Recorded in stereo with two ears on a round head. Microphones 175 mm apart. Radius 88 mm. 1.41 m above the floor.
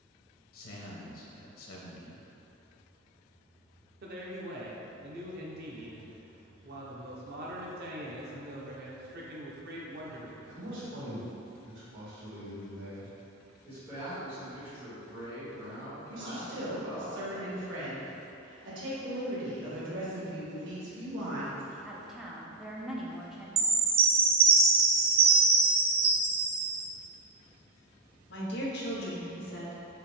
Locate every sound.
0.5 s a man speaking: 80° left, 0.8 m
4.0 s a man speaking: 55° right (ahead or behind), 0.8 m
10.5 s a man speaking: 75° right (ahead or behind), 1.8 m
13.6 s a man speaking: 10° right (ahead or behind), 1.7 m
16.1 s a woman speaking: 75° right (ahead or behind), 1.6 m
21.9 s a woman speaking: centre (ahead or behind), 0.5 m
23.6 s a chime: 50° right (ahead or behind), 0.5 m
28.3 s a woman speaking: 60° left (ahead or behind), 1.0 m